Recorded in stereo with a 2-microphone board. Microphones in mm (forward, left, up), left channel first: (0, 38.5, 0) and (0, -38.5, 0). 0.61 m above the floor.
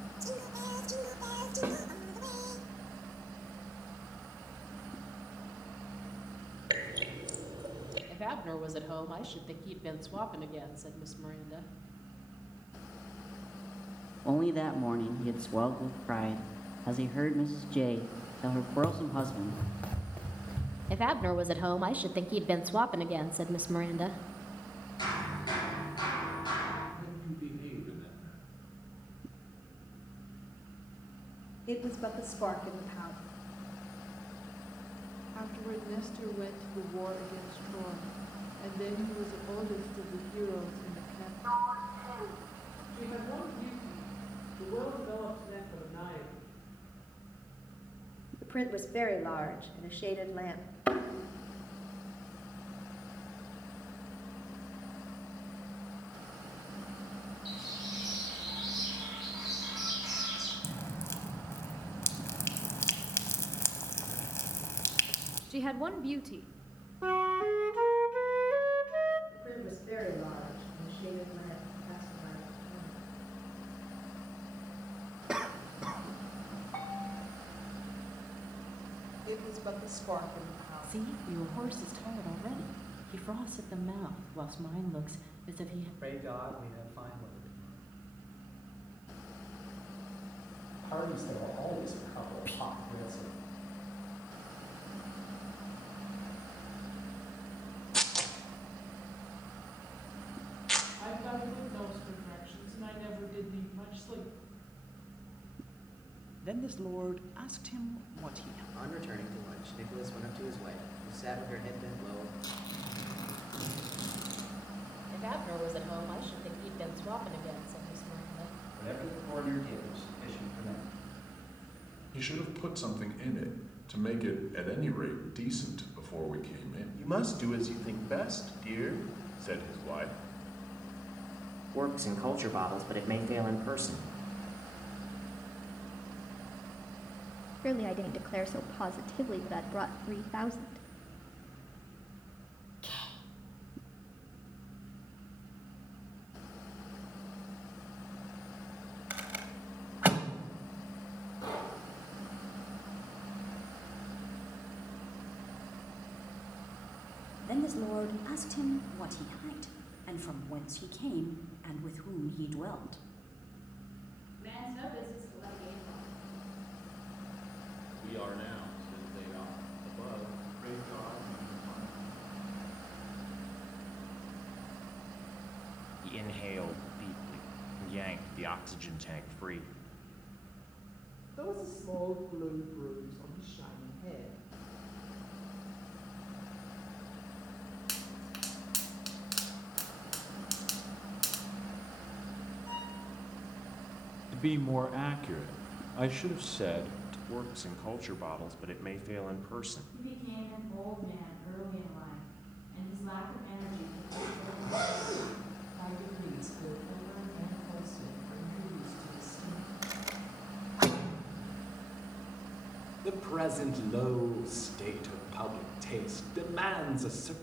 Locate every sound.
0.2 s singing: 40° right (ahead or behind), 0.7 m
1.6 s a snare drum: 30° right (ahead or behind), 1.2 m
6.7 s dripping: 75° right (ahead or behind), 1.1 m
8.1 s a woman speaking: 5° right (ahead or behind), 1.2 m
14.2 s a man speaking: 15° left (ahead or behind), 0.6 m
18.8 s running footsteps: 30° left (ahead or behind), 0.7 m; by 21.7 s 15° left (ahead or behind), 3 m
20.9 s a woman speaking: 20° right (ahead or behind), 0.6 m
25.0 s hammering: 80° left, 5 m
26.9 s a man speaking: 20° left (ahead or behind), 7 m
31.7 s a woman speaking: 35° left (ahead or behind), 0.9 m
35.4 s a woman speaking: 15° left (ahead or behind), 1.2 m
41.4 s a sliding door: 25° right (ahead or behind), 0.8 m
42.9 s a woman speaking: 35° left (ahead or behind), 2.5 m
48.4 s a woman speaking: 25° left (ahead or behind), 1.1 m
50.9 s a thud: 20° left (ahead or behind), 1.5 m
57.5 s a bird: 5° right (ahead or behind), 5.5 m
60.6 s dripping: 35° left (ahead or behind), 0.7 m
65.5 s a woman speaking: 5° right (ahead or behind), 0.5 m
67.0 s a flute: 20° right (ahead or behind), 0.6 m
69.3 s a woman speaking: 25° left (ahead or behind), 6.5 m
75.3 s a cough: 10° right (ahead or behind), 1.1 m
76.7 s a bell: 25° left (ahead or behind), 1.2 m
79.3 s a woman speaking: 60° right (ahead or behind), 1.2 m
80.8 s a woman speaking: 20° right (ahead or behind), 1.1 m
86.0 s a man speaking: 25° right (ahead or behind), 3 m
90.7 s a man speaking: 75° left (ahead or behind), 4 m
92.5 s whispering: 30° left (ahead or behind), 0.6 m
97.9 s tearing paper: 5° left (ahead or behind), 1.3 m
101.0 s a woman speaking: 20° right (ahead or behind), 2 m
106.4 s a woman speaking: 15° right (ahead or behind), 0.7 m
108.8 s a man speaking: 5° right (ahead or behind), 1.7 m
112.4 s tearing paper: 65° left (ahead or behind), 1.7 m
115.1 s a woman speaking: 20° right (ahead or behind), 1.7 m
118.8 s a man speaking: 5° right (ahead or behind), 4 m
122.1 s a man speaking: 5° left (ahead or behind), 2.5 m
127.0 s a man speaking: 10° left (ahead or behind), 2.0 m
131.7 s a man speaking: 35° right (ahead or behind), 1.2 m
137.6 s a woman speaking: 15° left (ahead or behind), 0.5 m
142.8 s whispering: 15° left (ahead or behind), 1.1 m
149.1 s a rattle: 25° right (ahead or behind), 1.2 m
151.4 s knocking: 60° left (ahead or behind), 4 m
157.4 s a woman speaking: 35° left (ahead or behind), 1.1 m
164.4 s a woman speaking: 20° right (ahead or behind), 8.5 m
167.9 s a man speaking: 20° left (ahead or behind), 1.8 m
170.6 s a man speaking: 10° left (ahead or behind), 4 m
176.0 s a man speaking: 10° left (ahead or behind), 0.7 m
181.4 s a woman speaking: 10° left (ahead or behind), 1.5 m
187.9 s a pop: centre (ahead or behind), 1.3 m
192.7 s a violin: 35° left (ahead or behind), 4.5 m
194.3 s a man speaking: 5° right (ahead or behind), 0.6 m
197.3 s a man speaking: centre (ahead or behind), 0.8 m
199.9 s a woman speaking: 45° left (ahead or behind), 5.5 m
204.1 s a zipper: 60° left (ahead or behind), 3.5 m
205.8 s a woman speaking: 40° left (ahead or behind), 4.5 m
209.8 s a rattle: 50° right (ahead or behind), 1.1 m
213.0 s a man speaking: centre (ahead or behind), 1.9 m